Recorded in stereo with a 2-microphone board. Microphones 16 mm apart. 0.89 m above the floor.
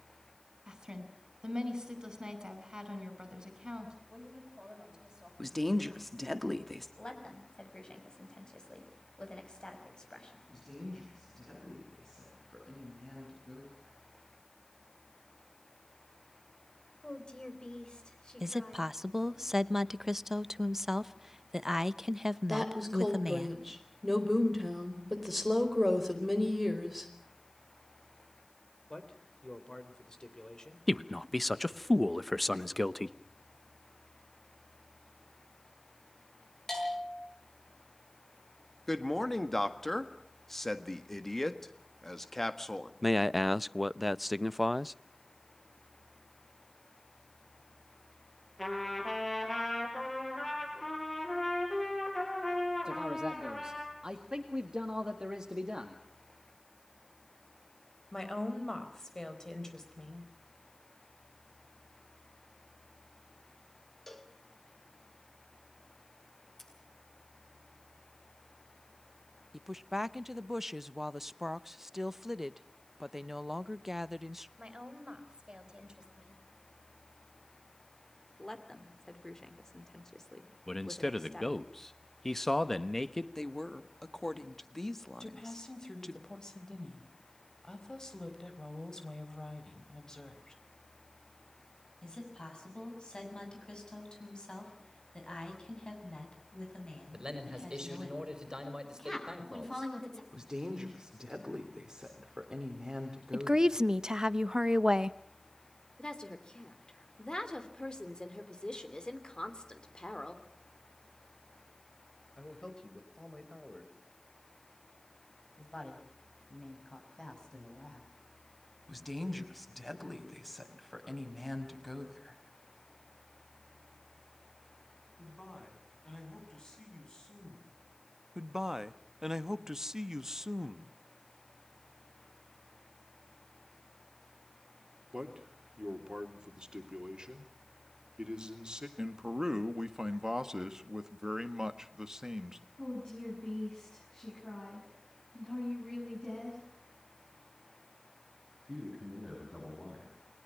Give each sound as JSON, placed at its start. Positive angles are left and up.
{"t": 0.7, "sound": "a woman speaking", "side_deg": -50, "distance_m": 5.5}
{"t": 4.1, "sound": "a woman speaking", "side_deg": -40, "distance_m": 5.5}
{"t": 5.4, "sound": "a woman speaking", "side_deg": 5, "distance_m": 1.4}
{"t": 7.0, "sound": "a woman speaking", "side_deg": 70, "distance_m": 6.5}
{"t": 10.5, "sound": "a woman speaking", "side_deg": 30, "distance_m": 9.5}
{"t": 17.0, "sound": "a woman speaking", "side_deg": 75, "distance_m": 4.5}
{"t": 18.4, "sound": "a woman speaking", "side_deg": -20, "distance_m": 0.8}
{"t": 22.5, "sound": "a woman speaking", "side_deg": 0, "distance_m": 4.5}
{"t": 28.9, "sound": "a man speaking", "side_deg": 55, "distance_m": 3.5}
{"t": 30.9, "sound": "a man speaking", "side_deg": 5, "distance_m": 0.9}
{"t": 36.7, "sound": "a bell", "side_deg": 35, "distance_m": 8.0}
{"t": 38.9, "sound": "a man speaking", "side_deg": 25, "distance_m": 1.7}
{"t": 43.0, "sound": "a man speaking", "side_deg": 0, "distance_m": 0.5}
{"t": 48.6, "sound": "a trumpet", "side_deg": 10, "distance_m": 6.0}
{"t": 52.9, "sound": "a man speaking", "side_deg": -45, "distance_m": 1.9}
{"t": 58.1, "sound": "a woman speaking", "side_deg": 40, "distance_m": 4.0}
{"t": 64.1, "sound": "a cowbell", "side_deg": 15, "distance_m": 2.0}
{"t": 66.6, "sound": "scissors", "side_deg": 25, "distance_m": 8.5}
{"t": 69.5, "sound": "a woman speaking", "side_deg": -15, "distance_m": 0.6}
{"t": 74.6, "sound": "a woman speaking", "side_deg": -75, "distance_m": 3.5}
{"t": 78.4, "sound": "a woman speaking", "side_deg": 35, "distance_m": 2.0}
{"t": 80.7, "sound": "a man speaking", "side_deg": 30, "distance_m": 0.9}
{"t": 83.3, "sound": "a woman speaking", "side_deg": 20, "distance_m": 1.5}
{"t": 85.2, "sound": "a woman speaking", "side_deg": 50, "distance_m": 4.0}
{"t": 92.0, "sound": "a woman speaking", "side_deg": 85, "distance_m": 7.5}
{"t": 97.1, "sound": "a man speaking", "side_deg": -45, "distance_m": 5.5}
{"t": 98.9, "sound": "a woman speaking", "side_deg": 35, "distance_m": 7.0}
{"t": 100.3, "sound": "a woman speaking", "side_deg": -40, "distance_m": 3.5}
{"t": 103.3, "sound": "a woman speaking", "side_deg": -45, "distance_m": 0.8}
{"t": 106.0, "sound": "a woman speaking", "side_deg": 75, "distance_m": 3.0}
{"t": 112.4, "sound": "a man speaking", "side_deg": 50, "distance_m": 4.0}
{"t": 115.6, "sound": "a woman speaking", "side_deg": 55, "distance_m": 6.5}
{"t": 118.9, "sound": "a woman speaking", "side_deg": 5, "distance_m": 5.0}
{"t": 125.2, "sound": "a man speaking", "side_deg": 55, "distance_m": 8.0}
{"t": 128.3, "sound": "a man speaking", "side_deg": -35, "distance_m": 0.9}
{"t": 135.1, "sound": "a man speaking", "side_deg": -60, "distance_m": 3.0}
{"t": 139.0, "sound": "a man speaking", "side_deg": -30, "distance_m": 1.6}
{"t": 142.8, "sound": "a woman speaking", "side_deg": 60, "distance_m": 7.0}
{"t": 148.7, "sound": "a man speaking", "side_deg": 20, "distance_m": 7.5}